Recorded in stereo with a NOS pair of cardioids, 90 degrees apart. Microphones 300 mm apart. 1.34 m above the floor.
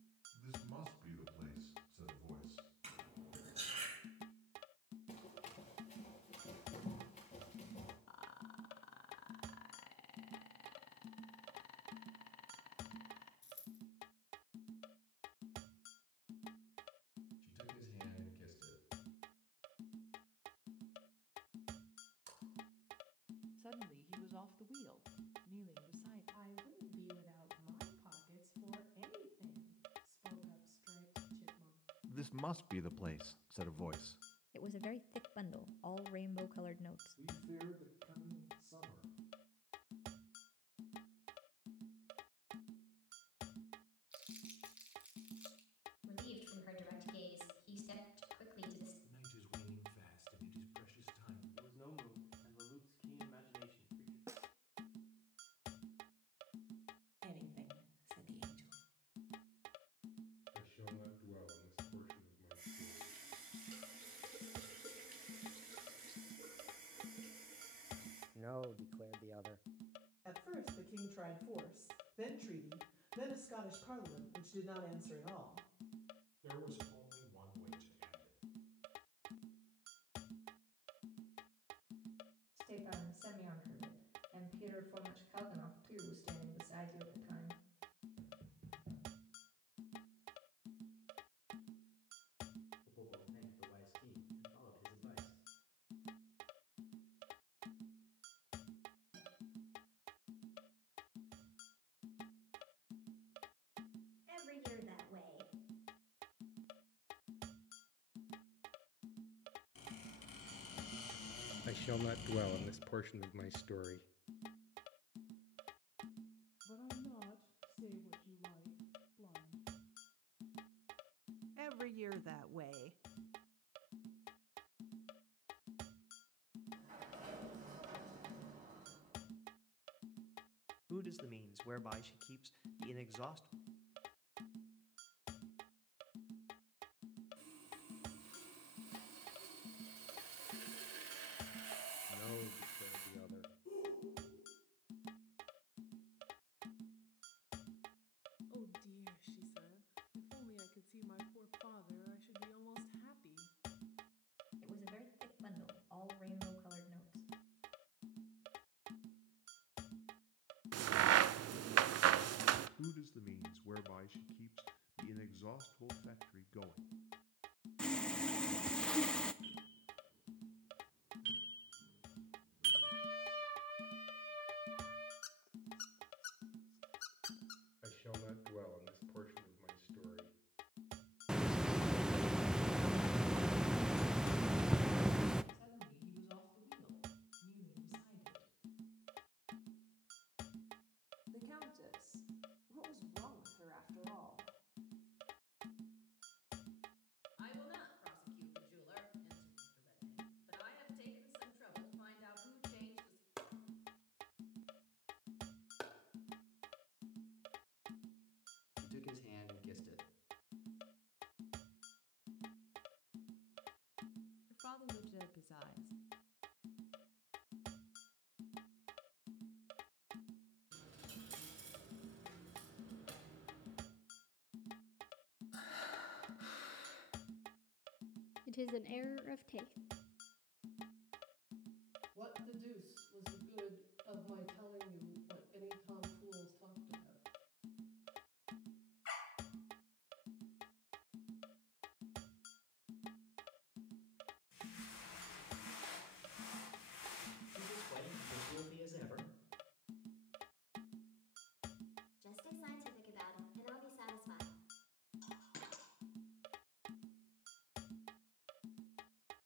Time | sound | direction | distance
0.3 | a man speaking | 70° right | 6.5 m
2.8 | cutlery clinking | 20° right | 5 m
5.1 | running footsteps | 25° left | 6.5 m
8.1 | a rattle | 60° left | 1.8 m
13.4 | a dropped coin | 40° left | 3.5 m
17.4 | a man speaking | 55° left | 9.5 m
22.3 | a splash | 40° right | 4 m
23.6 | a woman speaking | 5° right | 1.8 m
26.3 | a woman speaking | 10° right | 8.5 m
32.1 | a man speaking | 5° left | 0.6 m
34.5 | a woman speaking | 25° left | 0.6 m
37.2 | a man speaking | 20° right | 3.5 m
44.1 | crumpling | 5° right | 4.5 m
46.1 | a woman speaking | 55° left | 9 m
49.0 | a man speaking | 60° left | 4 m
51.5 | a man speaking | 10° left | 3 m
54.3 | a snare drum | 10° right | 0.6 m
57.2 | a woman speaking | 30° right | 4 m
60.5 | a man speaking | 35° left | 5 m
62.5 | a running tap | 30° right | 6.5 m
68.3 | a man speaking | 10° right | 0.5 m
70.2 | a woman speaking | 5° right | 6 m
76.4 | a man speaking | 70° right | 9 m
82.6 | a woman speaking | 20° right | 7 m
88.2 | knocking | 35° right | 3.5 m
92.9 | a man speaking | 50° left | 4.5 m
99.1 | a guitar | 50° right | 5.5 m
104.3 | a woman speaking | 40° right | 5 m
109.8 | a squeak | 50° left | 5 m
111.7 | a man speaking | 35° left | 0.8 m
116.7 | a woman speaking | 15° left | 1.9 m
121.6 | a woman speaking | 60° right | 0.6 m
126.7 | a sliding door | 25° right | 9.5 m
130.9 | a man speaking | straight ahead | 1.4 m
137.4 | sawing | 55° right | 4 m
142.1 | a man speaking | 65° left | 1.1 m
143.7 | a shout | 45° left | 7 m
148.5 | a woman speaking | 35° left | 1.3 m
154.6 | a woman speaking | straight ahead | 7.5 m
160.7 | a crack | 55° right | 0.6 m
162.8 | a man speaking | 45° left | 0.8 m
167.8 | sawing | 5° left | 0.8 m
169.4 | a bell | 65° right | 9 m
172.8 | a trumpet | 20° right | 5 m
175.2 | a squeak | 65° left | 1.0 m
177.8 | a man speaking | 5° left | 5.5 m
181.3 | a hiss | straight ahead | 0.8 m
185.5 | a woman speaking | 70° left | 8 m
191.3 | a woman speaking | 15° right | 4.5 m
197.4 | a woman speaking | 55° left | 6.5 m
203.4 | chopping | straight ahead | 2.5 m
208.8 | a man speaking | 55° left | 3 m
214.5 | a woman speaking | 55° left | 1.2 m
220.7 | a dropped coin | 40° right | 4.5 m
225.5 | breathing | 55° left | 3 m
228.5 | a woman speaking | 30° left | 0.7 m
232.2 | a woman speaking | 25° right | 7.5 m
239.1 | a dog barking | 50° left | 3 m
244.5 | footsteps | 70° left | 6 m
247.6 | a man speaking | 60° left | 5 m
252.2 | a woman speaking | 50° left | 5.5 m
255.2 | a dropped coin | 45° left | 4.5 m